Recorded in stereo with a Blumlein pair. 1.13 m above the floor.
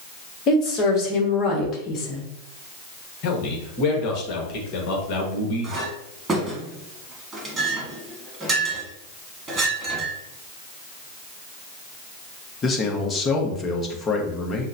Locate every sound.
0.5 s a woman speaking: 35° left, 1.4 m
3.2 s a man speaking: 40° left, 1.4 m
5.6 s a clink: 15° right, 1.7 m
12.6 s a man speaking: 20° left, 1.1 m